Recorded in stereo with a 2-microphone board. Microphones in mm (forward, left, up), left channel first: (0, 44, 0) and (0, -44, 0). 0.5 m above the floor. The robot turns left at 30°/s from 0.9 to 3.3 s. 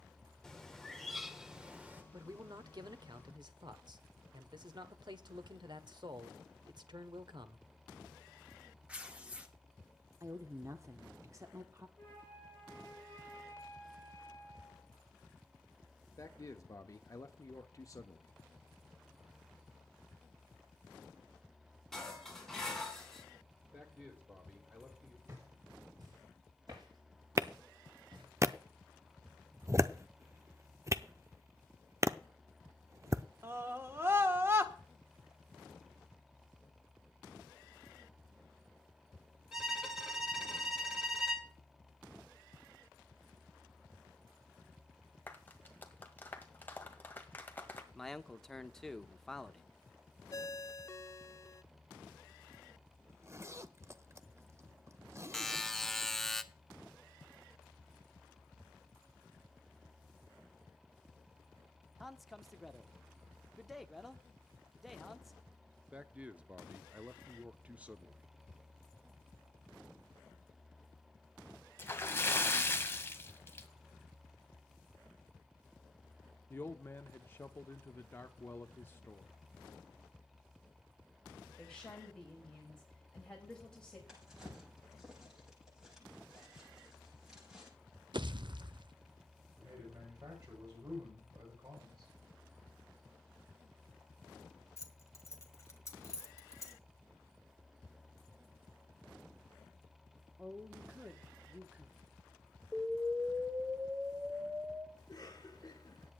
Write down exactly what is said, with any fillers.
But we will not give an account of his thoughts, and this is not the place to look into that soul. Its turn will come. I owed him nothing, except my pop... Fact is, Bobby, I left New York too suddenly. Fact is, Bobby, I left New York... My uncle turned too and followed him. Hans comes to Gretel. Good day, Gretel. Good day, Hans. Fact is, Bobby, I left New York too suddenly. The old man had shuffled into the dark well of his store. They shunned the Indians and had little to say. The native manufacture was ruined by the colonists. Oh, you could. You could.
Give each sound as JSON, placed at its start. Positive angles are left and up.
{"t": 0.4, "sound": "a bird", "azimuth_deg": 5, "distance_m": 1.7}
{"t": 2.1, "sound": "a man speaking", "azimuth_deg": -45, "distance_m": 1.2}
{"t": 8.9, "sound": "tearing paper", "side_deg": -15, "distance_m": 1.4}
{"t": 10.2, "sound": "a woman speaking", "side_deg": -35, "distance_m": 0.8}
{"t": 12.0, "sound": "a flute", "side_deg": 25, "distance_m": 5.5}
{"t": 16.2, "sound": "a man speaking", "side_deg": 40, "distance_m": 0.8}
{"t": 21.9, "sound": "dishes clattering", "side_deg": 5, "distance_m": 4.0}
{"t": 23.7, "sound": "a man speaking", "side_deg": -20, "distance_m": 1.7}
{"t": 25.3, "sound": "footsteps", "side_deg": -40, "distance_m": 6.0}
{"t": 27.4, "sound": "a clap", "side_deg": -35, "distance_m": 0.6}
{"t": 33.4, "sound": "a scream", "side_deg": -25, "distance_m": 1.5}
{"t": 39.5, "sound": "a violin", "side_deg": -5, "distance_m": 2.5}
{"t": 45.3, "sound": "a clap", "side_deg": 20, "distance_m": 1.7}
{"t": 47.9, "sound": "a man speaking", "side_deg": 5, "distance_m": 0.7}
{"t": 50.3, "sound": "a ringtone", "side_deg": 35, "distance_m": 0.6}
{"t": 53.1, "sound": "a zipper", "side_deg": -35, "distance_m": 0.7}
{"t": 55.3, "sound": "a buzzer", "side_deg": 5, "distance_m": 0.7}
{"t": 62.0, "sound": "a man speaking", "side_deg": 0, "distance_m": 0.7}
{"t": 65.9, "sound": "a man speaking", "side_deg": -15, "distance_m": 0.7}
{"t": 71.8, "sound": "a splash", "side_deg": 25, "distance_m": 1.0}
{"t": 76.5, "sound": "a man speaking", "side_deg": 25, "distance_m": 0.7}
{"t": 81.6, "sound": "a woman speaking", "side_deg": 10, "distance_m": 3.0}
{"t": 84.1, "sound": "a drawer", "side_deg": -5, "distance_m": 9.0}
{"t": 88.1, "sound": "a pop", "side_deg": -60, "distance_m": 0.5}
{"t": 89.6, "sound": "a man speaking", "side_deg": -45, "distance_m": 9.5}
{"t": 94.8, "sound": "keys jangling", "side_deg": 35, "distance_m": 1.7}
{"t": 100.4, "sound": "a woman speaking", "side_deg": -20, "distance_m": 1.0}
{"t": 102.7, "sound": "an explosion", "side_deg": -15, "distance_m": 2.5}
{"t": 105.0, "sound": "a cough", "side_deg": 50, "distance_m": 4.0}